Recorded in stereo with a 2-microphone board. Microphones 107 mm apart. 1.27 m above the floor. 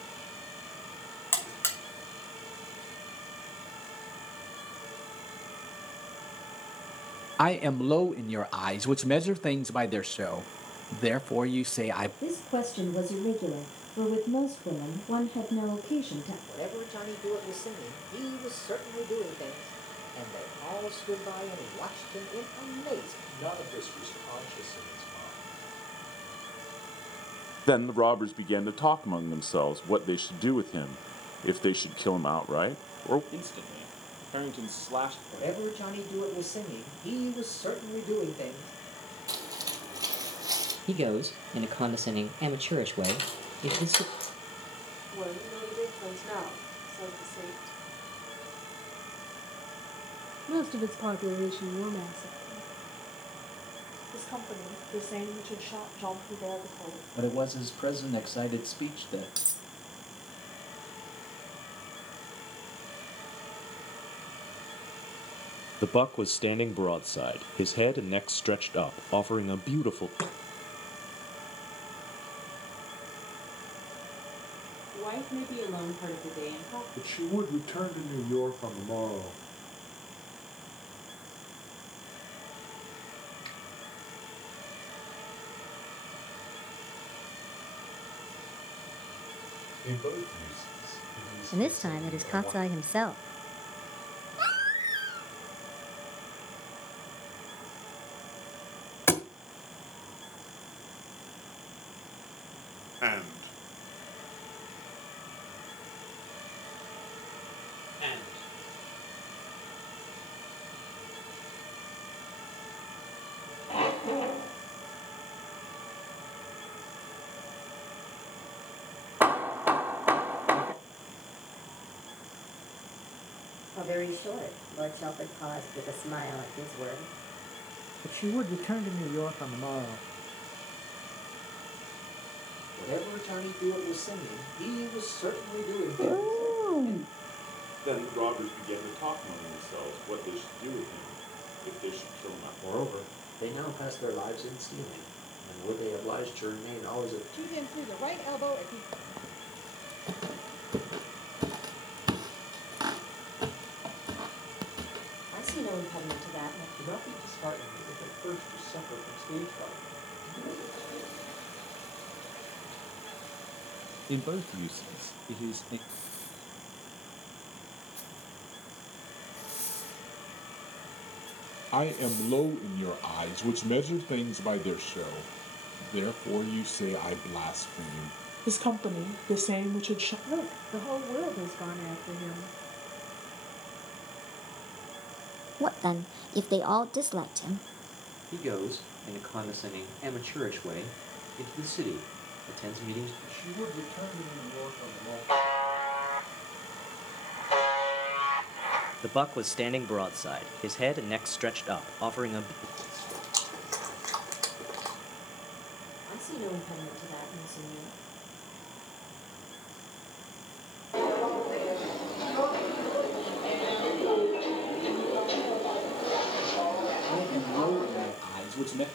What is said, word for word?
I am low in your eyes, which measure things by their show. Therefore you say I... This question was irregular, for with most women, one had no occasion to... Whatever Johnny Dewar was saying, he was certainly doing things, and they all stood by and watched him in amazement. None of this was conscious in his mind. Then the robbers began to talk among themselves what they should do with him, if they should kill him outright, or... Instantly, Harrington slashed... Whatever Johnny Dewar was singing, he was certainly doing things. He goes, in a condescending, amateurish way, if this... Well, you know the difference now, says the saint. Most of its population were massacred. His company, the same which had shot Jean Prouvaire before. But it was his present excited speech that... The buck was standing broadside, his head and neck stretched up, offering a beautiful... Wife may be alone part of the day and help. But she would return to New York on the morrow. In both uses, and this time it is Kotzai himself. And. And. How very short, Lord Chelford paused with a smile at his word. But she would return to New York on the morrow. Whatever Johnny Dewar was singing, he was certainly doing things. Then the robbers began to talk among themselves what they should do with him, if they should kill him. Moreover, they now passed their lives in stealing, and would they oblige to remain always at... Shoot him through the right elbow if he... I see no impediment to that. Do not be disheartened if at first you suffer from stage fright. In both uses, it is a... I am low in your eyes, which measure things by their show. Therefore you say I blaspheme. His company, the same which had shot... Look, the whole world has gone after him. What then, if they all disliked him? He goes, in a condescending, amateurish way, into the city, attends meetings. She would return to New York on the morrow. The buck was standing broadside, his head and neck stretched up, offering a... I see no impediment to that, Monseigneur. I am low in my eyes, which meant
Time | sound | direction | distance
1.3 | a buzzer | 20° left (ahead or behind) | 3 m
7.4 | a man speaking | 5° left (ahead or behind) | 0.7 m
12.2 | a woman speaking | 85° left | 1.8 m
16.5 | a man speaking | 40° left (ahead or behind) | 4.5 m
23.3 | a man speaking | 55° left (ahead or behind) | 4.5 m
27.7 | a man speaking | 45° left (ahead or behind) | 0.6 m
33.3 | a man speaking | 70° right (ahead or behind) | 1.5 m
35.3 | a man speaking | 80° left | 6 m
39.3 | footsteps | 35° right (ahead or behind) | 2 m
40.9 | a man speaking | 70° right (ahead or behind) | 1.5 m
43.0 | keys jangling | 65° left (ahead or behind) | 3 m
45.1 | a woman speaking | centre (ahead or behind) | 3.5 m
50.5 | a woman speaking | 45° right (ahead or behind) | 0.7 m
54.1 | a woman speaking | 10° left (ahead or behind) | 5 m
57.1 | a man speaking | 55° left (ahead or behind) | 2 m
59.4 | cutlery clinking | 40° right (ahead or behind) | 0.7 m
65.8 | a man speaking | 65° left (ahead or behind) | 0.6 m
70.2 | chopping | 25° left (ahead or behind) | 4.5 m
74.9 | a woman speaking | 25° left (ahead or behind) | 3 m
77.0 | a man speaking | 45° left (ahead or behind) | 2.5 m
83.5 | a finger snap | 50° left (ahead or behind) | 4.5 m
89.8 | a man speaking | 80° left | 6.5 m
91.5 | a woman speaking | 10° right (ahead or behind) | 0.6 m
94.4 | a baby crying | 40° right (ahead or behind) | 1.7 m
99.1 | a thud | 20° left (ahead or behind) | 1.3 m
103.0 | a man speaking | 30° right (ahead or behind) | 1.8 m
108.0 | a man speaking | 75° left (ahead or behind) | 4.5 m
113.7 | a squeak | 70° left (ahead or behind) | 3.5 m
119.2 | hammering | 15° right (ahead or behind) | 1.2 m
123.8 | a woman speaking | 25° left (ahead or behind) | 4 m
128.0 | a man speaking | 25° left (ahead or behind) | 1.0 m
132.8 | a man speaking | 65° left (ahead or behind) | 4.5 m
136.0 | a cat meowing | 20° right (ahead or behind) | 0.7 m
137.8 | a man speaking | 85° right | 3.5 m
142.6 | a man speaking | 70° left (ahead or behind) | 4.5 m
147.3 | a woman speaking | 80° left | 1.6 m
148.9 | a squeak | 40° right (ahead or behind) | 0.9 m
155.3 | a woman speaking | 85° left | 5.5 m
156.8 | a man speaking | 85° left | 4.5 m
160.2 | a toilet flushing | 80° left | 5.5 m
164.1 | a man speaking | 65° right (ahead or behind) | 0.8 m
165.9 | a hiss | 70° left (ahead or behind) | 2 m
171.7 | a man speaking | 80° left | 1.0 m
178.5 | a woman speaking | 70° right (ahead or behind) | 1.7 m
180.3 | a woman speaking | 20° right (ahead or behind) | 1.6 m
185.6 | a woman speaking | 40° right (ahead or behind) | 0.8 m
188.3 | a man speaking | 20° right (ahead or behind) | 3 m
193.2 | a man speaking | 80° left | 6 m
195.3 | a buzzer | 75° left (ahead or behind) | 6 m
199.0 | a man speaking | 5° right (ahead or behind) | 0.7 m
202.6 | chewing | 30° right (ahead or behind) | 2 m
206.1 | a woman speaking | 85° left | 5 m
210.9 | footsteps | 30° left (ahead or behind) | 4 m
217.1 | a man speaking | 80° left | 2 m